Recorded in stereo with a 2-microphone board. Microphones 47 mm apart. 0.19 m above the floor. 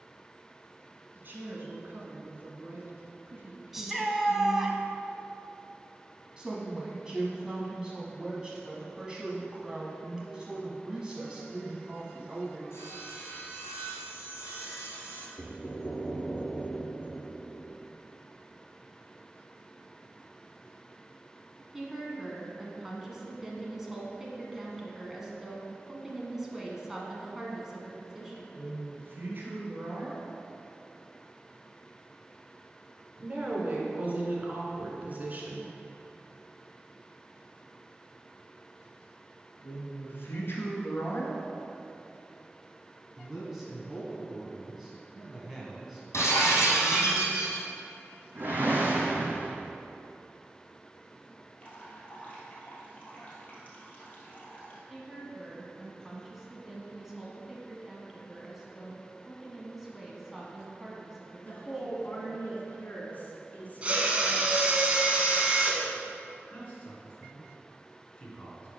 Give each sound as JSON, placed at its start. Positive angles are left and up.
{"t": 1.1, "sound": "a woman speaking", "side_deg": -45, "distance_m": 1.8}
{"t": 3.7, "sound": "a shout", "side_deg": -5, "distance_m": 1.0}
{"t": 6.4, "sound": "a woman speaking", "side_deg": -20, "distance_m": 1.1}
{"t": 12.7, "sound": "sawing", "side_deg": 65, "distance_m": 2.5}
{"t": 15.4, "sound": "knocking", "side_deg": 40, "distance_m": 1.8}
{"t": 21.7, "sound": "a woman speaking", "side_deg": -10, "distance_m": 1.5}
{"t": 28.5, "sound": "a man speaking", "side_deg": -45, "distance_m": 1.9}
{"t": 33.2, "sound": "a woman speaking", "side_deg": -35, "distance_m": 1.9}
{"t": 39.6, "sound": "a man speaking", "side_deg": 50, "distance_m": 2.5}
{"t": 43.2, "sound": "a man speaking", "side_deg": -5, "distance_m": 1.4}
{"t": 46.1, "sound": "breaking glass", "side_deg": 85, "distance_m": 2.0}
{"t": 48.4, "sound": "a whoosh", "side_deg": -45, "distance_m": 1.5}
{"t": 51.6, "sound": "dripping", "side_deg": 30, "distance_m": 2.5}
{"t": 54.9, "sound": "a woman speaking", "side_deg": -5, "distance_m": 1.6}
{"t": 61.5, "sound": "a woman speaking", "side_deg": 35, "distance_m": 1.9}
{"t": 63.8, "sound": "a drill", "side_deg": -25, "distance_m": 1.4}
{"t": 66.5, "sound": "a man speaking", "side_deg": 25, "distance_m": 2.5}